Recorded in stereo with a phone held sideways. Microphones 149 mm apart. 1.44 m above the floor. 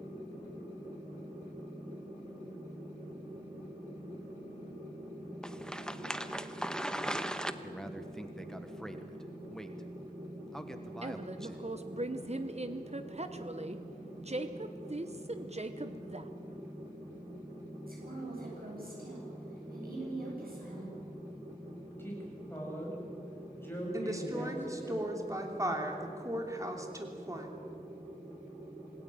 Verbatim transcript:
I'd rather think they got afraid of it. Wait, I'll get the violin. Evelyn, of course, brings him in perpetually. Jacob this and Jacob that. Squirrels that grow still in Helioke Asylum. Kiki followed. Joe in destroying the stores by fire, the courthouse took flight.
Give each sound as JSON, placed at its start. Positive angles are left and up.
{"t": 5.4, "sound": "a rattle", "side_deg": 5, "distance_m": 0.8}
{"t": 7.6, "sound": "a man speaking", "side_deg": 5, "distance_m": 1.2}
{"t": 11.0, "sound": "a woman speaking", "side_deg": -45, "distance_m": 0.9}
{"t": 17.9, "sound": "a woman speaking", "side_deg": -85, "distance_m": 10.0}
{"t": 22.0, "sound": "a woman speaking", "side_deg": 15, "distance_m": 8.0}
{"t": 23.9, "sound": "a woman speaking", "side_deg": -20, "distance_m": 3.0}